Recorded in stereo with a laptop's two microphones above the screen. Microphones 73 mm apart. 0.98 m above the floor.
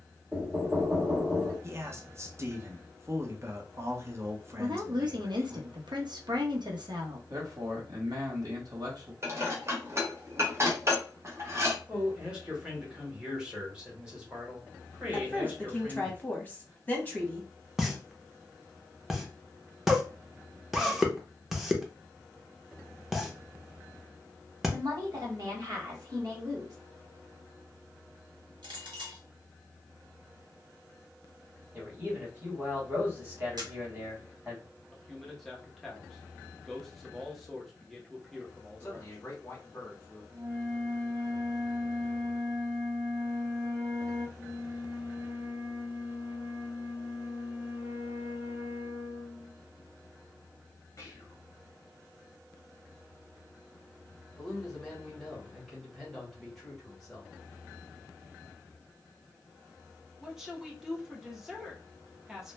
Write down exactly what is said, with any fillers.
He asked Stephen fully about all his old friends Without and losing an favorites. instant, the prince sprang into the saddle. Therefore, in man, the intellectual. "Oh, ask your friend to come here, sir," said Missus Bartle. "Pray At first ask the your king friend..." tried force, then treaty. The money that a man has, he may lose. There were even a few wild roses scattered here and there, and a few minutes after taps, ghosts of all sorts began to appear from all Suddenly, directions. A great white bird flew. Balloon is a man we know and can depend on to be true to himself. "What shall we do for dessert?" asked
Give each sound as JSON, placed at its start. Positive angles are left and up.
{"t": 0.3, "sound": "knocking", "side_deg": -20, "distance_m": 0.8}
{"t": 1.6, "sound": "a man speaking", "side_deg": -35, "distance_m": 0.6}
{"t": 4.6, "sound": "a woman speaking", "side_deg": -75, "distance_m": 0.7}
{"t": 7.3, "sound": "a man speaking", "side_deg": -55, "distance_m": 1.0}
{"t": 9.2, "sound": "dishes clattering", "side_deg": -40, "distance_m": 0.6}
{"t": 11.9, "sound": "a man speaking", "side_deg": -10, "distance_m": 0.9}
{"t": 15.1, "sound": "a woman speaking", "side_deg": 25, "distance_m": 0.9}
{"t": 17.8, "sound": "a pop", "side_deg": 0, "distance_m": 0.6}
{"t": 24.7, "sound": "a woman speaking", "side_deg": -55, "distance_m": 1.1}
{"t": 28.6, "sound": "a clink", "side_deg": -80, "distance_m": 1.2}
{"t": 31.7, "sound": "a man speaking", "side_deg": -25, "distance_m": 1.1}
{"t": 33.6, "sound": "a camera shutter", "side_deg": -65, "distance_m": 0.5}
{"t": 34.9, "sound": "a man speaking", "side_deg": 5, "distance_m": 0.6}
{"t": 38.8, "sound": "a man speaking", "side_deg": 25, "distance_m": 0.8}
{"t": 40.3, "sound": "a flute", "side_deg": -55, "distance_m": 0.7}
{"t": 44.4, "sound": "a flute", "side_deg": -20, "distance_m": 1.2}
{"t": 51.0, "sound": "whispering", "side_deg": 40, "distance_m": 0.9}
{"t": 54.4, "sound": "a man speaking", "side_deg": 5, "distance_m": 1.0}
{"t": 60.2, "sound": "a woman speaking", "side_deg": -5, "distance_m": 0.7}